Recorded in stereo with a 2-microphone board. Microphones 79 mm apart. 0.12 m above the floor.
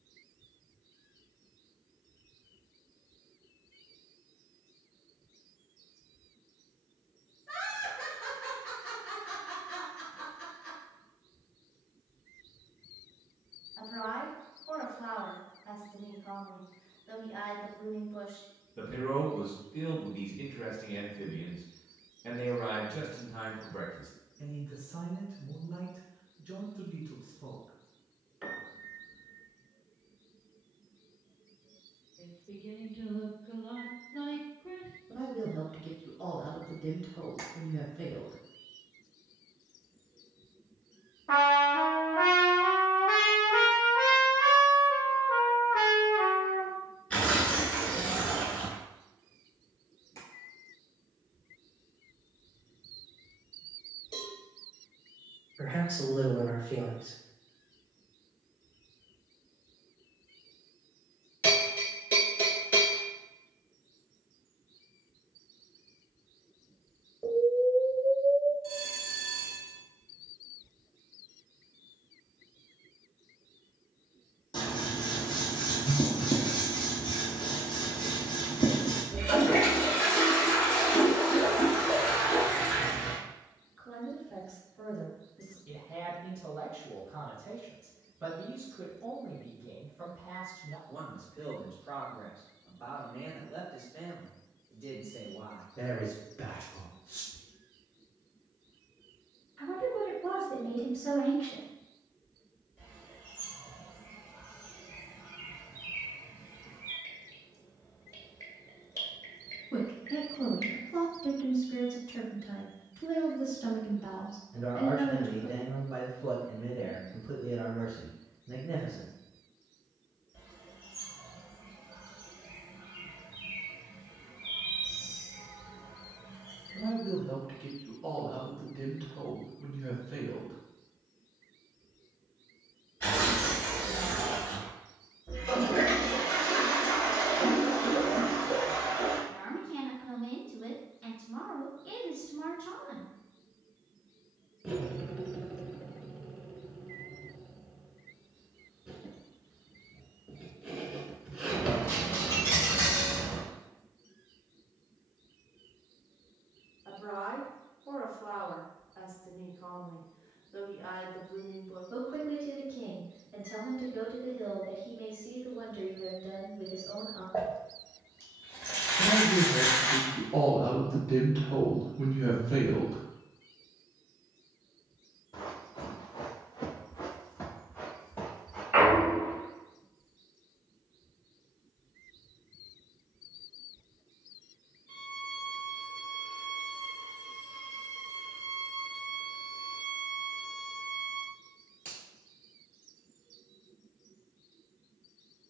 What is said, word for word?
A bride or a flower? Asked Timmy calmly, though he eyed the blooming bush. The pirogue was filled with these interesting amphibians, and they arrived just in time for breakfast. And in the silent moonlight, John Dolittle spoke. It's beginning to look a lot like Christmas. But I will help to get you all out of the dimmed hole when you have failed. Perhaps a little in our feelings. Climate effects further this. It had intellectual connotations, but these could only be gained from past knowledge. One was Pilgrim's Progress, about a man that left his family. It didn't say why. There is battle. I wonder what it was that made him so anxious. Quick, Aunt Chloe, a cloth dipped in spirits of turpentine, to lay over the stomach and bowels. And our and arch enemy put... dangling by the foot in midair, completely at our mercy. Magnificent. But I will help to get you all out of the dimmed hole when you have failed. The army cannot come into it, and tomorrow it is to march on. A bride or a flower? Asked Denis calmly, though he eyed the blooming bush. Go quickly to the king, and tell him to go to the hill, that he may see the wonder you have done with his own eyes. But I will help to get you all out of the dimmed hole when you have failed.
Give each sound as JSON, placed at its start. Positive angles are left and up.
{"t": 7.5, "sound": "laughter", "side_deg": 10, "distance_m": 1.9}
{"t": 13.8, "sound": "a woman speaking", "side_deg": 25, "distance_m": 1.8}
{"t": 18.8, "sound": "a man speaking", "side_deg": 20, "distance_m": 2.0}
{"t": 24.4, "sound": "a man speaking", "side_deg": -15, "distance_m": 1.2}
{"t": 28.4, "sound": "a piano", "side_deg": -5, "distance_m": 0.7}
{"t": 32.2, "sound": "singing", "side_deg": 35, "distance_m": 1.0}
{"t": 35.1, "sound": "a woman speaking", "side_deg": 10, "distance_m": 1.4}
{"t": 37.4, "sound": "tapping", "side_deg": -5, "distance_m": 1.0}
{"t": 41.3, "sound": "a trumpet", "side_deg": 60, "distance_m": 1.1}
{"t": 47.1, "sound": "tearing paper", "side_deg": 20, "distance_m": 0.7}
{"t": 50.1, "sound": "tapping", "side_deg": 45, "distance_m": 0.9}
{"t": 54.1, "sound": "a cowbell", "side_deg": 65, "distance_m": 1.0}
{"t": 55.6, "sound": "a man speaking", "side_deg": 25, "distance_m": 1.5}
{"t": 61.4, "sound": "a bell", "side_deg": 25, "distance_m": 1.5}
{"t": 67.2, "sound": "an explosion", "side_deg": 20, "distance_m": 1.6}
{"t": 68.6, "sound": "a bell", "side_deg": 5, "distance_m": 1.4}
{"t": 74.5, "sound": "scissors", "side_deg": 75, "distance_m": 0.8}
{"t": 79.1, "sound": "a toilet flushing", "side_deg": 15, "distance_m": 1.5}
{"t": 83.8, "sound": "a woman speaking", "side_deg": 10, "distance_m": 1.4}
{"t": 85.7, "sound": "a man speaking", "side_deg": -10, "distance_m": 1.2}
{"t": 90.9, "sound": "a man speaking", "side_deg": 20, "distance_m": 1.8}
{"t": 95.8, "sound": "a man speaking", "side_deg": 30, "distance_m": 1.5}
{"t": 97.3, "sound": "whispering", "side_deg": 30, "distance_m": 1.3}
{"t": 99.6, "sound": "a woman speaking", "side_deg": 10, "distance_m": 1.4}
{"t": 102.8, "sound": "a bird", "side_deg": 20, "distance_m": 1.6}
{"t": 107.0, "sound": "dripping", "side_deg": 35, "distance_m": 1.0}
{"t": 109.7, "sound": "a woman speaking", "side_deg": 35, "distance_m": 1.4}
{"t": 114.5, "sound": "a man speaking", "side_deg": -20, "distance_m": 1.2}
{"t": 120.3, "sound": "a bird", "side_deg": 25, "distance_m": 1.6}
{"t": 126.7, "sound": "a woman speaking", "side_deg": -5, "distance_m": 1.6}
{"t": 133.0, "sound": "tearing paper", "side_deg": 30, "distance_m": 1.8}
{"t": 135.3, "sound": "a toilet flushing", "side_deg": 45, "distance_m": 2.0}
{"t": 139.3, "sound": "a woman speaking", "side_deg": 15, "distance_m": 1.2}
{"t": 144.6, "sound": "cutlery clinking", "side_deg": -5, "distance_m": 0.7}
{"t": 151.5, "sound": "a dropped coin", "side_deg": 30, "distance_m": 1.3}
{"t": 156.8, "sound": "a woman speaking", "side_deg": 30, "distance_m": 1.4}
{"t": 161.9, "sound": "a woman speaking", "side_deg": -25, "distance_m": 1.1}
{"t": 167.3, "sound": "crumpling", "side_deg": 20, "distance_m": 1.6}
{"t": 169.0, "sound": "a woman speaking", "side_deg": 45, "distance_m": 1.7}
{"t": 175.3, "sound": "running footsteps", "side_deg": 70, "distance_m": 0.8}
{"t": 178.7, "sound": "a clunk", "side_deg": -30, "distance_m": 0.5}
{"t": 184.9, "sound": "a violin", "side_deg": 15, "distance_m": 1.5}
{"t": 191.8, "sound": "a finger snap", "side_deg": 25, "distance_m": 1.7}